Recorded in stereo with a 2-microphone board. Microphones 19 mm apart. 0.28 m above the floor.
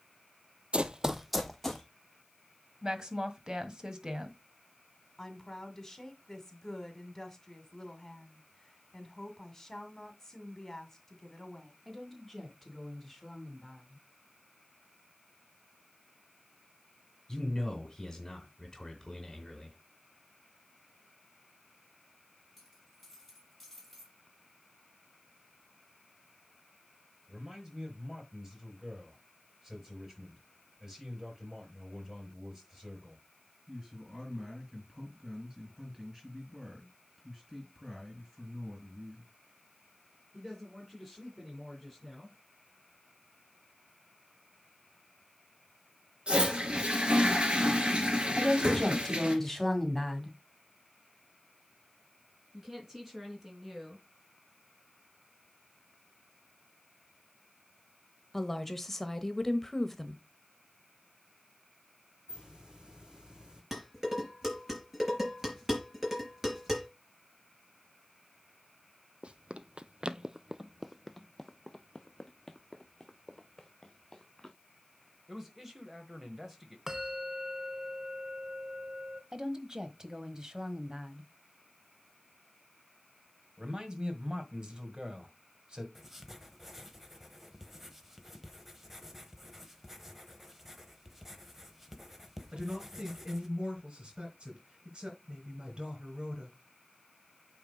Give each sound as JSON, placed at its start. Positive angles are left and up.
{"t": 0.7, "sound": "running footsteps", "side_deg": -65, "distance_m": 0.5}
{"t": 2.8, "sound": "a woman speaking", "side_deg": -35, "distance_m": 1.5}
{"t": 5.2, "sound": "a woman speaking", "side_deg": 20, "distance_m": 1.8}
{"t": 11.8, "sound": "a woman speaking", "side_deg": 5, "distance_m": 3.0}
{"t": 17.3, "sound": "a man speaking", "side_deg": 15, "distance_m": 2.5}
{"t": 22.6, "sound": "a dropped coin", "side_deg": 0, "distance_m": 3.5}
{"t": 27.3, "sound": "a man speaking", "side_deg": -20, "distance_m": 5.5}
{"t": 33.7, "sound": "a man speaking", "side_deg": -25, "distance_m": 6.0}
{"t": 40.3, "sound": "a man speaking", "side_deg": 5, "distance_m": 3.0}
{"t": 46.3, "sound": "a toilet flushing", "side_deg": -55, "distance_m": 1.9}
{"t": 48.4, "sound": "a woman speaking", "side_deg": 10, "distance_m": 2.0}
{"t": 52.5, "sound": "a woman speaking", "side_deg": -20, "distance_m": 4.0}
{"t": 58.3, "sound": "a woman speaking", "side_deg": 15, "distance_m": 1.0}
{"t": 62.3, "sound": "a hiss", "side_deg": -40, "distance_m": 3.0}
{"t": 63.7, "sound": "dishes clattering", "side_deg": -15, "distance_m": 3.5}
{"t": 69.2, "sound": "running footsteps", "side_deg": -65, "distance_m": 0.7}
{"t": 75.3, "sound": "a man speaking", "side_deg": -15, "distance_m": 1.3}
{"t": 76.9, "sound": "a bell", "side_deg": -20, "distance_m": 0.7}
{"t": 79.3, "sound": "a woman speaking", "side_deg": -30, "distance_m": 1.2}
{"t": 83.6, "sound": "a man speaking", "side_deg": -40, "distance_m": 2.0}
{"t": 86.0, "sound": "writing", "side_deg": -10, "distance_m": 1.1}
{"t": 92.5, "sound": "a woman speaking", "side_deg": -50, "distance_m": 3.0}